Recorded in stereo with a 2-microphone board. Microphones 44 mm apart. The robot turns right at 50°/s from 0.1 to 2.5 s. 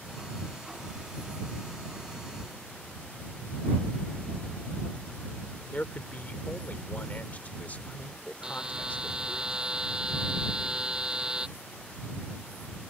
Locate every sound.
5.7 s a man speaking: 40° left (ahead or behind)
8.4 s a buzzer: 20° right (ahead or behind)